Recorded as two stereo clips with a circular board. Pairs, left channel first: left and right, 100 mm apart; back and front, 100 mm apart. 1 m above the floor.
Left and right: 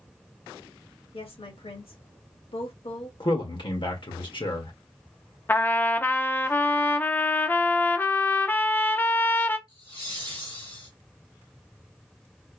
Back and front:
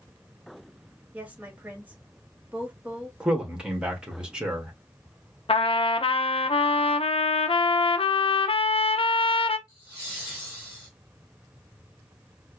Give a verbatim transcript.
Yes, my prince. Both both. Quillen came back to his chair.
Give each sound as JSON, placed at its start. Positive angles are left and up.
{"t": 1.1, "sound": "a woman speaking", "azimuth_deg": 75, "distance_m": 1.5}
{"t": 3.2, "sound": "a man speaking", "azimuth_deg": 80, "distance_m": 1.5}
{"t": 5.5, "sound": "a trumpet", "azimuth_deg": 160, "distance_m": 0.5}
{"t": 9.7, "sound": "laughter", "azimuth_deg": 125, "distance_m": 1.3}